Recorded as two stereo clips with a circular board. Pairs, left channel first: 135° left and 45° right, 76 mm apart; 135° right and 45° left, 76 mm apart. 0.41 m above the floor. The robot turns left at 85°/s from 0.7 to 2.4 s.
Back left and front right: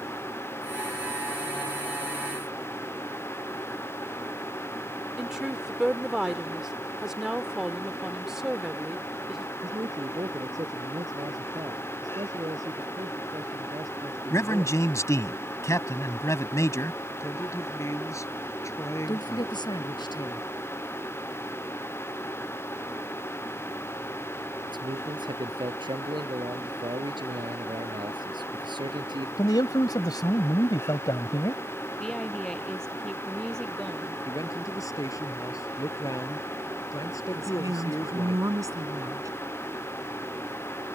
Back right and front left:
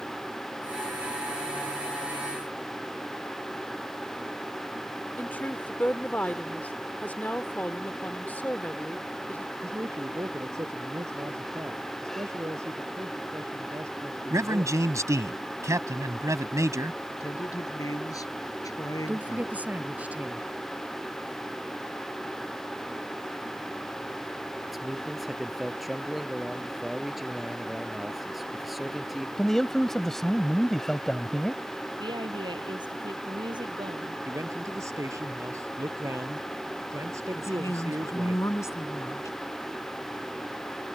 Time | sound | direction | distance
5.2 | a woman speaking | 115° right | ?
9.6 | a man speaking | 5° right | ?
14.3 | a man speaking | 90° left | ?
17.2 | a man speaking | 175° right | ?
19.1 | a woman speaking | 115° left | ?
24.7 | a man speaking | 45° right | ?
29.4 | a man speaking | 140° left | ?
32.0 | a woman speaking | 55° left | ?
34.2 | a man speaking | 95° left | ?
37.4 | a woman speaking | 85° right | ?